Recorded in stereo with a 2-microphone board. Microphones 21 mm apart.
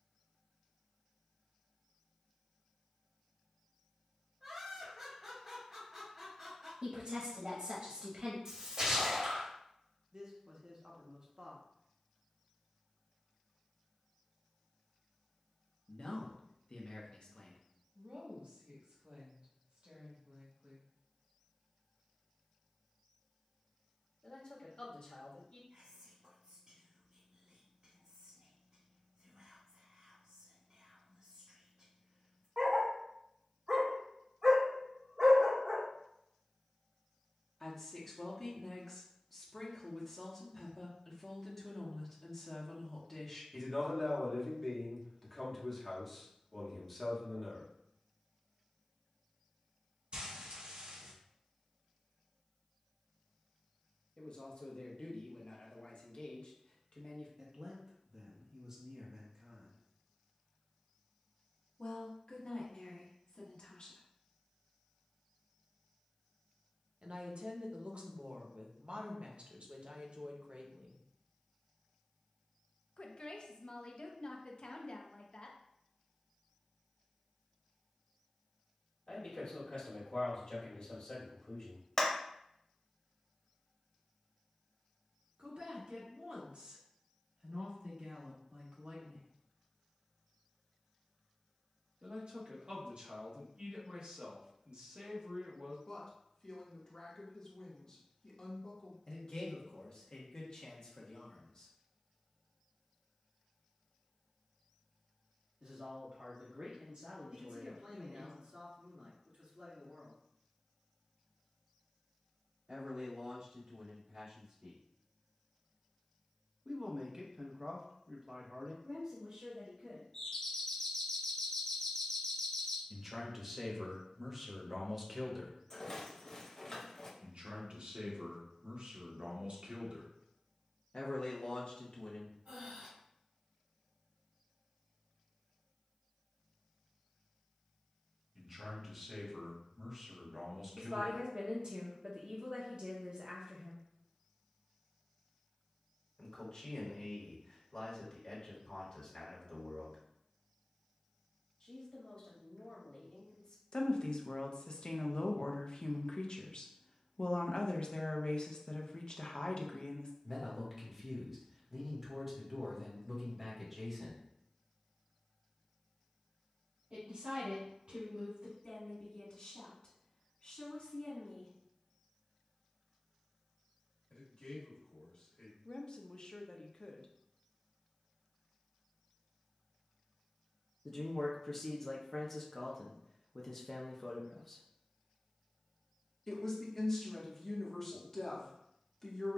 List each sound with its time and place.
4.4 s laughter: 25° right (ahead or behind), 1.4 m
6.8 s a woman speaking: 55° right (ahead or behind), 1.0 m
8.4 s a splash: 35° right (ahead or behind), 1.8 m
10.1 s a man speaking: 30° right (ahead or behind), 0.8 m
15.9 s a man speaking: 45° left (ahead or behind), 0.8 m
17.9 s a woman speaking: 80° right, 1.2 m
24.2 s a man speaking: 60° left (ahead or behind), 1.3 m
25.7 s whispering: 55° right (ahead or behind), 1.8 m
32.6 s a dog barking: 35° right (ahead or behind), 0.8 m
37.6 s a woman speaking: 15° left (ahead or behind), 0.8 m
43.5 s a man speaking: 10° left (ahead or behind), 1.0 m
50.1 s frying: 50° right (ahead or behind), 0.7 m
54.2 s a man speaking: 55° left (ahead or behind), 0.9 m
57.4 s a man speaking: 20° right (ahead or behind), 0.7 m
61.8 s a woman speaking: 60° left (ahead or behind), 1.2 m
67.0 s a woman speaking: 55° right (ahead or behind), 0.7 m
73.0 s a woman speaking: 50° left (ahead or behind), 0.6 m
79.1 s a man speaking: 60° left (ahead or behind), 1.6 m
82.0 s a clap: 25° left (ahead or behind), 0.9 m
85.4 s a woman speaking: 65° right (ahead or behind), 1.6 m
92.0 s a man speaking: 50° right (ahead or behind), 0.8 m
95.9 s a woman speaking: 35° left (ahead or behind), 1.0 m
99.1 s a man speaking: 50° left (ahead or behind), 0.9 m
105.6 s a woman speaking: 50° right (ahead or behind), 1.4 m
107.3 s a man speaking: 80° right, 1.8 m
112.7 s a man speaking: 60° right (ahead or behind), 2.0 m
116.7 s a man speaking: 25° right (ahead or behind), 0.9 m
118.8 s a woman speaking: 30° right (ahead or behind), 1.1 m
120.1 s a doorbell: 40° left (ahead or behind), 1.7 m
122.9 s a man speaking: 10° right (ahead or behind), 0.8 m
125.7 s a rattle: 30° left (ahead or behind), 1.0 m
127.2 s a man speaking: 55° right (ahead or behind), 1.1 m
130.9 s a man speaking: 60° left (ahead or behind), 0.8 m
132.4 s breathing: 75° right (ahead or behind), 1.8 m
138.3 s a man speaking: 5° right (ahead or behind), 1.5 m
140.8 s a woman speaking: 45° right (ahead or behind), 0.7 m
146.2 s a man speaking: 45° left (ahead or behind), 1.5 m
151.6 s a woman speaking: 45° left (ahead or behind), 1.5 m
153.7 s a woman speaking: 45° left (ahead or behind), 0.6 m
160.2 s a man speaking: 5° right (ahead or behind), 1.4 m
166.9 s a woman speaking: 70° right (ahead or behind), 1.9 m
168.6 s a woman speaking: 65° left (ahead or behind), 1.9 m
174.1 s a man speaking: 70° left (ahead or behind), 1.4 m
175.7 s a woman speaking: 45° left (ahead or behind), 0.5 m
180.8 s a man speaking: 20° left (ahead or behind), 0.5 m
186.3 s a woman speaking: 20° left (ahead or behind), 1.0 m